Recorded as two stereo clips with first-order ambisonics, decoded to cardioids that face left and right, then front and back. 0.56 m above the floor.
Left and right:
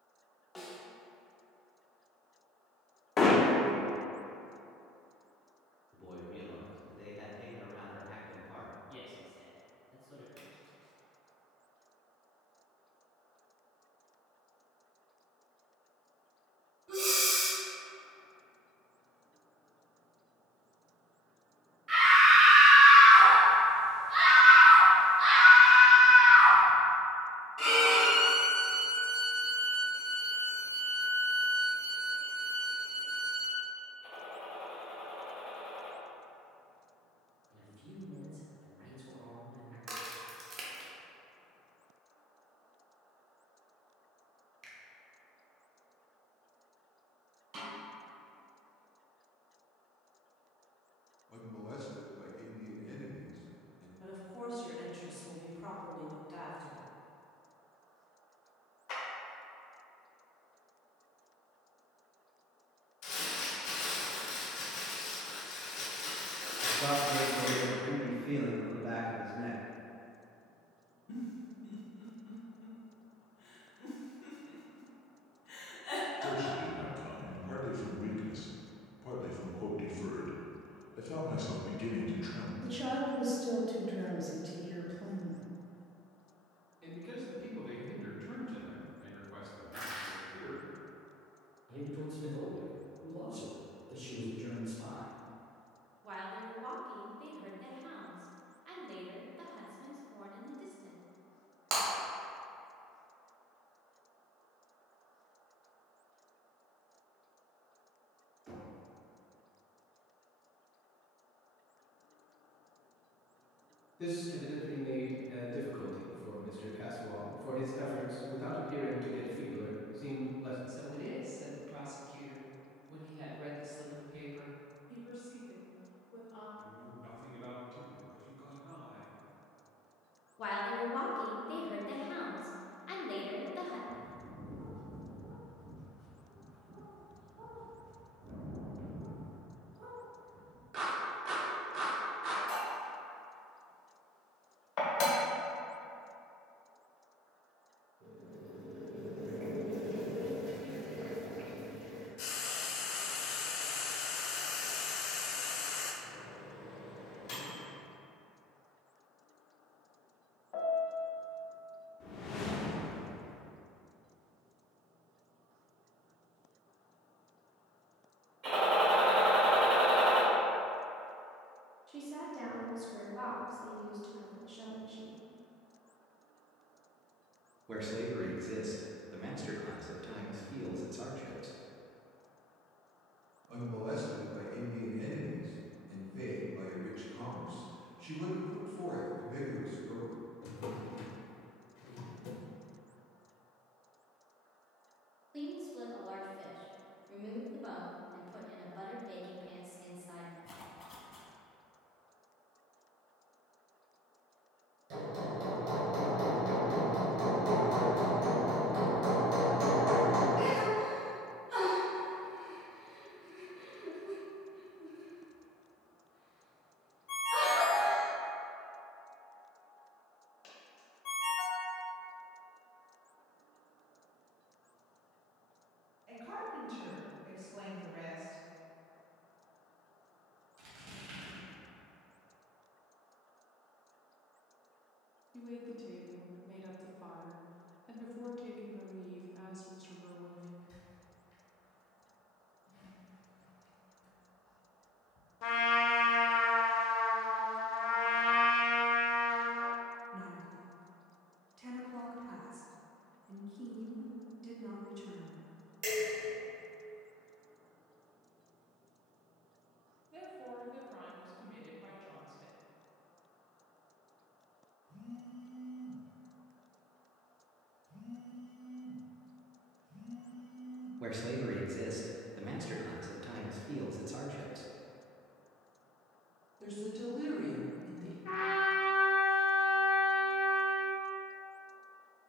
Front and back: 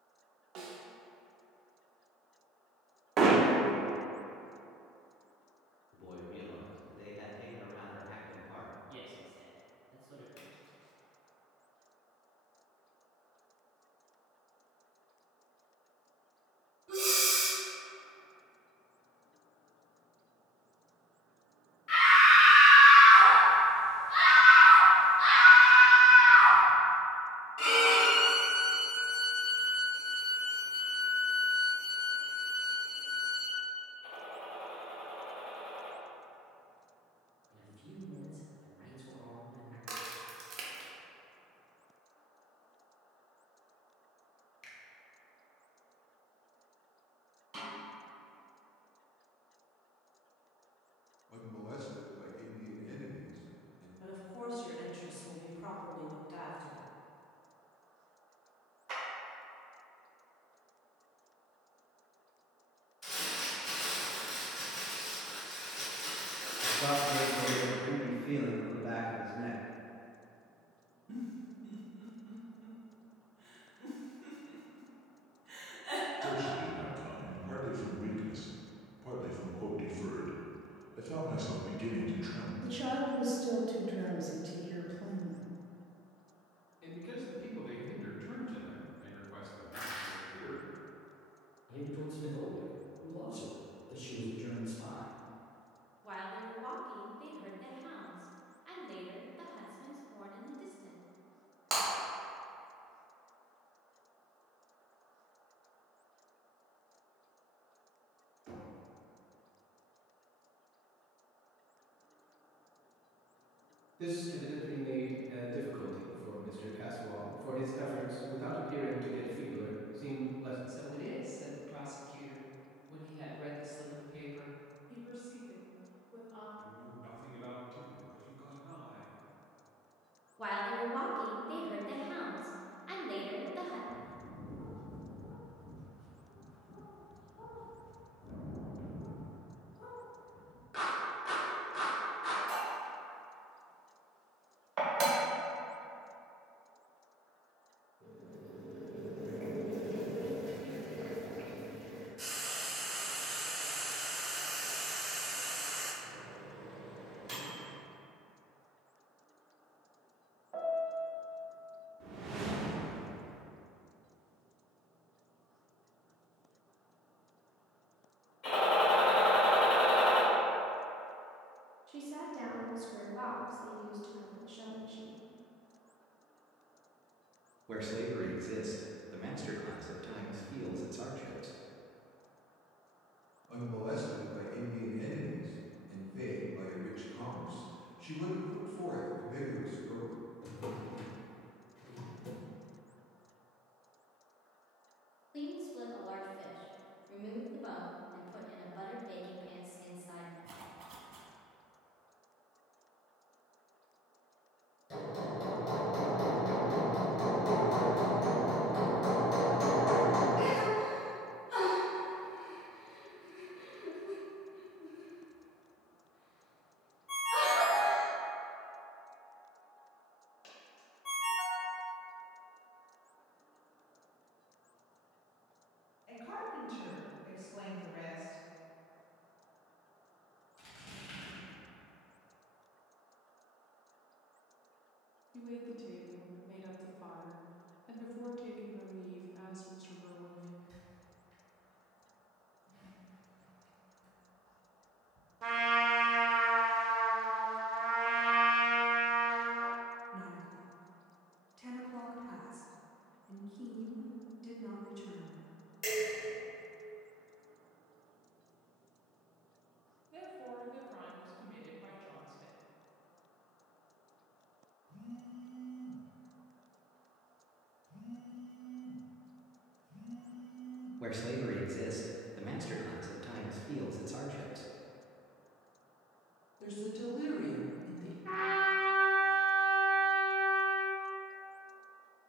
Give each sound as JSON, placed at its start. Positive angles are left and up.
{"t": 0.6, "sound": "a snare drum", "azimuth_deg": 170, "distance_m": 0.7}
{"t": 3.2, "sound": "hammering", "azimuth_deg": 140, "distance_m": 0.5}
{"t": 5.9, "sound": "a man speaking", "azimuth_deg": 10, "distance_m": 1.4}
{"t": 8.9, "sound": "a man speaking", "azimuth_deg": 180, "distance_m": 1.2}
{"t": 10.4, "sound": "a splash", "azimuth_deg": -30, "distance_m": 1.4}
{"t": 16.9, "sound": "breathing", "azimuth_deg": -145, "distance_m": 1.5}
{"t": 21.9, "sound": "a scream", "azimuth_deg": -30, "distance_m": 1.7}
{"t": 27.6, "sound": "a violin", "azimuth_deg": -5, "distance_m": 1.8}
{"t": 34.0, "sound": "a gunshot", "azimuth_deg": 40, "distance_m": 1.6}
{"t": 37.5, "sound": "a man speaking", "azimuth_deg": -90, "distance_m": 2.0}
{"t": 39.9, "sound": "a crack", "azimuth_deg": -140, "distance_m": 0.7}
{"t": 44.6, "sound": "a finger snap", "azimuth_deg": -50, "distance_m": 0.7}
{"t": 47.5, "sound": "a snare drum", "azimuth_deg": -120, "distance_m": 1.8}
{"t": 51.3, "sound": "a man speaking", "azimuth_deg": 45, "distance_m": 0.7}
{"t": 54.0, "sound": "a woman speaking", "azimuth_deg": 0, "distance_m": 1.1}
{"t": 58.9, "sound": "a clap", "azimuth_deg": 125, "distance_m": 1.4}
{"t": 63.0, "sound": "crumpling", "azimuth_deg": 85, "distance_m": 1.7}
{"t": 66.6, "sound": "a man speaking", "azimuth_deg": -90, "distance_m": 0.6}
{"t": 71.1, "sound": "a giggle", "azimuth_deg": 120, "distance_m": 1.5}
{"t": 76.2, "sound": "a man speaking", "azimuth_deg": 110, "distance_m": 0.8}
{"t": 82.6, "sound": "a woman speaking", "azimuth_deg": -160, "distance_m": 0.7}
{"t": 86.8, "sound": "a man speaking", "azimuth_deg": -25, "distance_m": 1.7}
{"t": 89.7, "sound": "crushing", "azimuth_deg": -35, "distance_m": 2.0}
{"t": 91.7, "sound": "a man speaking", "azimuth_deg": -25, "distance_m": 1.5}
{"t": 96.0, "sound": "a woman speaking", "azimuth_deg": -110, "distance_m": 0.8}
{"t": 101.7, "sound": "breaking glass", "azimuth_deg": -110, "distance_m": 1.3}
{"t": 108.5, "sound": "knocking", "azimuth_deg": -150, "distance_m": 1.1}
{"t": 114.0, "sound": "a man speaking", "azimuth_deg": 155, "distance_m": 1.7}
{"t": 120.7, "sound": "a woman speaking", "azimuth_deg": -105, "distance_m": 1.9}
{"t": 124.9, "sound": "a woman speaking", "azimuth_deg": 120, "distance_m": 1.8}
{"t": 126.6, "sound": "a man speaking", "azimuth_deg": -120, "distance_m": 1.0}
{"t": 130.4, "sound": "a woman speaking", "azimuth_deg": 90, "distance_m": 0.8}
{"t": 133.9, "sound": "a bird", "azimuth_deg": -45, "distance_m": 1.5}
{"t": 140.7, "sound": "a clap", "azimuth_deg": -70, "distance_m": 1.0}
{"t": 142.5, "sound": "cutlery clinking", "azimuth_deg": 125, "distance_m": 1.4}
{"t": 148.0, "sound": "boiling", "azimuth_deg": -125, "distance_m": 1.8}
{"t": 152.2, "sound": "frying", "azimuth_deg": 95, "distance_m": 0.6}
{"t": 156.0, "sound": "a microwave", "azimuth_deg": 115, "distance_m": 1.9}
{"t": 160.5, "sound": "a piano", "azimuth_deg": 120, "distance_m": 0.7}
{"t": 162.0, "sound": "a whoosh", "azimuth_deg": 135, "distance_m": 0.6}
{"t": 168.4, "sound": "a gunshot", "azimuth_deg": -50, "distance_m": 1.4}
{"t": 171.9, "sound": "a woman speaking", "azimuth_deg": -160, "distance_m": 1.1}
{"t": 177.7, "sound": "a man speaking", "azimuth_deg": -150, "distance_m": 0.8}
{"t": 183.5, "sound": "a man speaking", "azimuth_deg": -100, "distance_m": 1.9}
{"t": 190.4, "sound": "a drawer", "azimuth_deg": 65, "distance_m": 0.5}
{"t": 195.3, "sound": "a woman speaking", "azimuth_deg": -25, "distance_m": 1.0}
{"t": 200.4, "sound": "a zipper", "azimuth_deg": 150, "distance_m": 0.7}
{"t": 204.9, "sound": "hammering", "azimuth_deg": -65, "distance_m": 1.6}
{"t": 210.4, "sound": "a gasp", "azimuth_deg": -35, "distance_m": 1.3}
{"t": 217.1, "sound": "a ringtone", "azimuth_deg": 75, "distance_m": 1.0}
{"t": 220.4, "sound": "a dropped coin", "azimuth_deg": 45, "distance_m": 1.1}
{"t": 226.1, "sound": "a woman speaking", "azimuth_deg": -35, "distance_m": 1.9}
{"t": 230.6, "sound": "a squeak", "azimuth_deg": -65, "distance_m": 1.6}
{"t": 235.3, "sound": "a woman speaking", "azimuth_deg": 10, "distance_m": 0.7}
{"t": 240.6, "sound": "a squeak", "azimuth_deg": 115, "distance_m": 1.8}
{"t": 245.4, "sound": "a trumpet", "azimuth_deg": 120, "distance_m": 0.6}
{"t": 250.1, "sound": "a woman speaking", "azimuth_deg": -105, "distance_m": 0.7}
{"t": 255.8, "sound": "dishes clattering", "azimuth_deg": -70, "distance_m": 1.6}
{"t": 260.1, "sound": "a woman speaking", "azimuth_deg": -145, "distance_m": 0.9}
{"t": 264.9, "sound": "a phone buzzing", "azimuth_deg": -100, "distance_m": 1.3}
{"t": 271.0, "sound": "a man speaking", "azimuth_deg": -105, "distance_m": 0.7}
{"t": 276.6, "sound": "a woman speaking", "azimuth_deg": -5, "distance_m": 1.0}
{"t": 278.2, "sound": "a trumpet", "azimuth_deg": 105, "distance_m": 1.7}